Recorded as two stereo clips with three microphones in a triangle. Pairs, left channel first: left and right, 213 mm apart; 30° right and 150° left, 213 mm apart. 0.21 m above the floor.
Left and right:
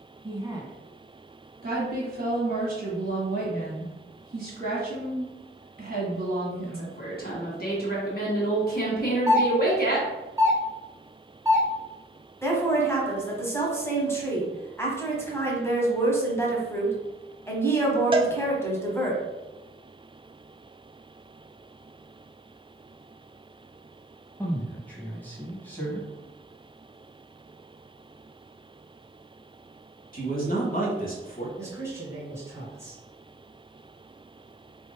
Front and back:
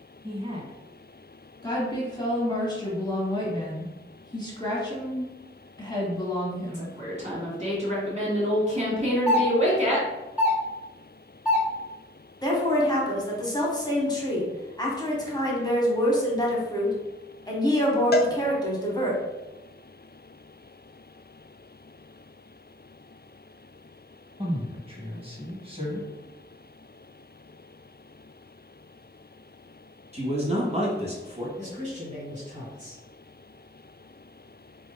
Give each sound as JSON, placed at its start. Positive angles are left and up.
{"t": 0.2, "sound": "a woman speaking", "azimuth_deg": -155, "distance_m": 1.8}
{"t": 1.6, "sound": "a woman speaking", "azimuth_deg": -90, "distance_m": 1.9}
{"t": 6.7, "sound": "a woman speaking", "azimuth_deg": 105, "distance_m": 2.0}
{"t": 9.3, "sound": "a doorbell", "azimuth_deg": -140, "distance_m": 1.5}
{"t": 12.4, "sound": "a woman speaking", "azimuth_deg": 20, "distance_m": 1.1}
{"t": 18.1, "sound": "a cowbell", "azimuth_deg": -30, "distance_m": 0.5}
{"t": 24.4, "sound": "a man speaking", "azimuth_deg": 160, "distance_m": 1.2}
{"t": 30.1, "sound": "a man speaking", "azimuth_deg": 105, "distance_m": 1.4}
{"t": 31.6, "sound": "a man speaking", "azimuth_deg": -160, "distance_m": 1.8}